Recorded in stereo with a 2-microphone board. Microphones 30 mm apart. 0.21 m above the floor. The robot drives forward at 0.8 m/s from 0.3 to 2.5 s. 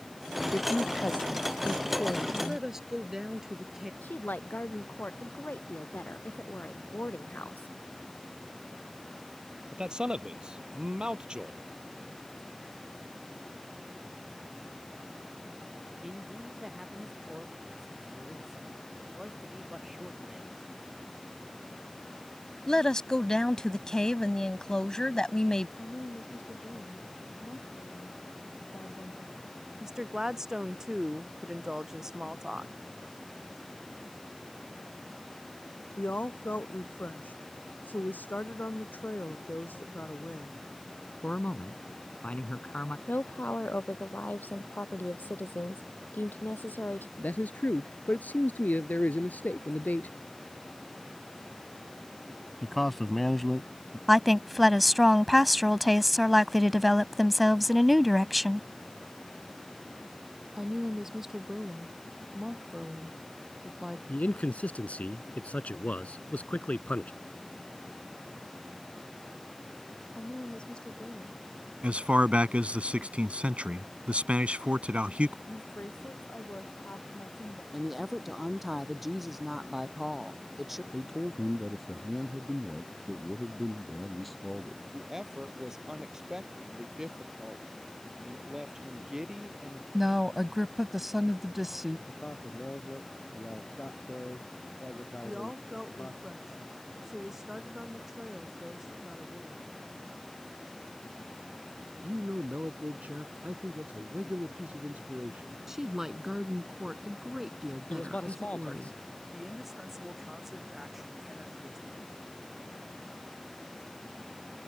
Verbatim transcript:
The Duke has informed. Let us go down to the tent. She'd like Garden Court a great deal better if it were a boarding house. But that son of his, Mountjoy. Indeed, the happiness court was to be but short-lived. Let us go down to the cave in the enclosure that we may. Mister Gladstone, too, could indulge in small talk. We all felt refreshed, so we started on the trail of those that got away. For a moment, finding her karma. No power over the lives and property of citizens deemed necessary to... That is true, but it seems to me that there is a mistake in the date. The cost of management? I think Fletta's strong pastoral tastes are likely to develop themselves in a new direction. I knew him as Mister Burling, Mark Burling, replied. The inconsistency, if such it was, was quickly punished. I knew him as Mister Burling. As far back as the sixteenth century, the Spanish forts at Alhucemas. In the effort to untie the Jesus knot by Paul, it should be told him that if the hand had been white, it would have been badly scalded. The effort was unexpectedly difficult, and it left him giddy and... Now, Agrippa, the son of the deceit. We all felt refreshed, so we started on the trail of those that got away. You know, Melek, old chap, I think that's a regular piece of inspiration. She'd like Garden Court a great deal better if it were. The indispensable concert action cannot be attained.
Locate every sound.
0.5 s a woman speaking: 60° left (ahead or behind); by 2.6 s 55° left (ahead or behind)
2.4 s a woman speaking: 15° right (ahead or behind)
4.0 s a woman speaking: 70° left (ahead or behind)
9.7 s a man speaking: 30° right (ahead or behind)
16.0 s a man speaking: 15° right (ahead or behind)
22.7 s a woman speaking: 20° left (ahead or behind)
25.8 s a woman speaking: 80° left
29.8 s a woman speaking: 15° right (ahead or behind)
36.0 s a woman speaking: 75° left (ahead or behind)
41.2 s a man speaking: 45° left (ahead or behind)
43.1 s a woman speaking: 75° left (ahead or behind)
47.2 s a man speaking: 65° left (ahead or behind)
52.6 s a man speaking: 5° left (ahead or behind)
54.1 s a woman speaking: centre (ahead or behind)
60.6 s a woman speaking: 15° right (ahead or behind)
64.1 s a man speaking: 50° left (ahead or behind)
70.2 s a woman speaking: 30° left (ahead or behind)
71.8 s a man speaking: 45° right (ahead or behind)
75.5 s a woman speaking: 65° left (ahead or behind)
77.7 s a woman speaking: 5° right (ahead or behind)
80.9 s a man speaking: 5° left (ahead or behind)
84.9 s a woman speaking: 20° right (ahead or behind)
89.9 s a woman speaking: 5° right (ahead or behind)
92.1 s a man speaking: 45° left (ahead or behind)
95.2 s a woman speaking: 15° right (ahead or behind)
102.0 s a man speaking: 60° right (ahead or behind)
105.7 s a woman speaking: 15° right (ahead or behind)
107.9 s a man speaking: 45° left (ahead or behind)
109.3 s a man speaking: 10° right (ahead or behind)